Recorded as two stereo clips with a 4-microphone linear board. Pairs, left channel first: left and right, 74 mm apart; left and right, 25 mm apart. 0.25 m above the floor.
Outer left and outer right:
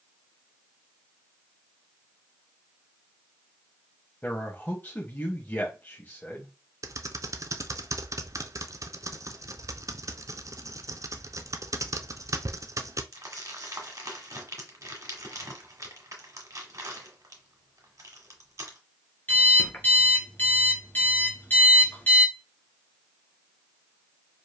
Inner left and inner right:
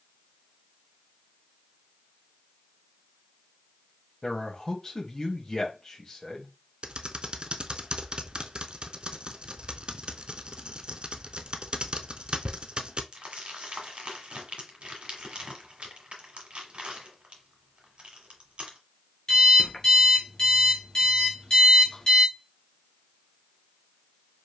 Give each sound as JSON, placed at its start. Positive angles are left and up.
{"t": 4.2, "sound": "a man speaking", "side_deg": 25, "distance_m": 1.0}
{"t": 6.8, "sound": "typing on a keyboard", "side_deg": -45, "distance_m": 0.5}
{"t": 13.1, "sound": "crumpling", "side_deg": -45, "distance_m": 1.3}
{"t": 19.3, "sound": "an alarm clock", "side_deg": 25, "distance_m": 1.6}